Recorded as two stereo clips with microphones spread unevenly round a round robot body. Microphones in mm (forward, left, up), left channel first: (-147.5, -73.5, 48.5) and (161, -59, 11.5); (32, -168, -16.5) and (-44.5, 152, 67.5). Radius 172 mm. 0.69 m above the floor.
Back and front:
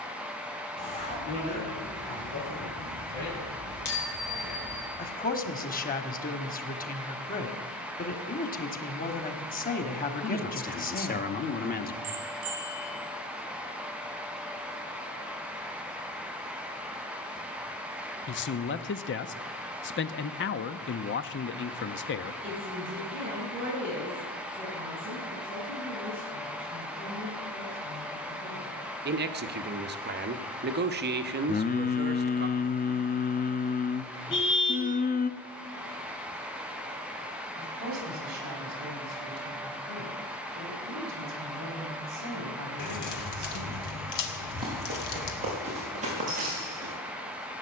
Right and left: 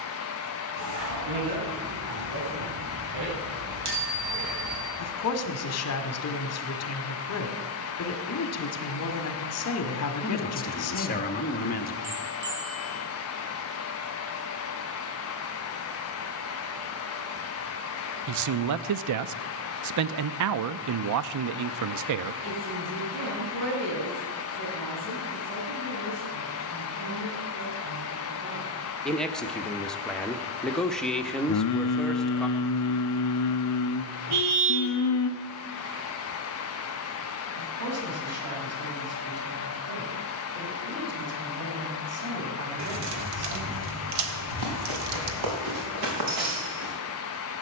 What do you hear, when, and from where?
0.8 s a bicycle bell: 105° left, 7 m; by 4.9 s 165° left, 5.5 m
5.0 s a woman speaking: 110° right, 1.7 m
10.2 s a man speaking: 115° right, 1.3 m
12.0 s a bell: 45° left, 4.5 m
18.3 s a man speaking: 135° left, 0.6 m
22.4 s a woman speaking: 90° left, 7.5 m
29.1 s a man speaking: 10° right, 1.0 m
31.5 s singing: 110° right, 0.7 m
34.3 s a car horn: 125° left, 3.5 m
37.5 s a woman speaking: 55° left, 4.5 m
42.8 s keys jangling: 150° left, 1.8 m
44.5 s running footsteps: 80° left, 6 m; by 46.9 s 70° left, 5.5 m